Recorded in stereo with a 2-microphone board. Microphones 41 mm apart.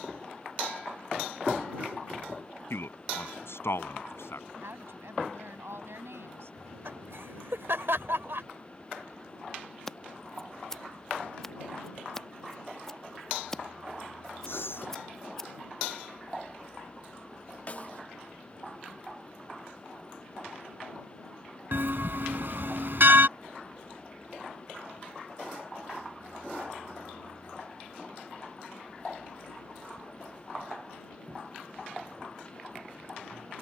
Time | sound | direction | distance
2.7 | a man speaking | 80° left | ?
4.6 | a woman speaking | 75° right (ahead or behind) | ?
6.6 | laughter | 70° right (ahead or behind) | ?
9.9 | scissors | 15° left (ahead or behind) | ?
14.5 | breathing | 65° left (ahead or behind) | ?
17.7 | a snare drum | 40° left (ahead or behind) | ?
21.7 | a bell | 60° right (ahead or behind) | ?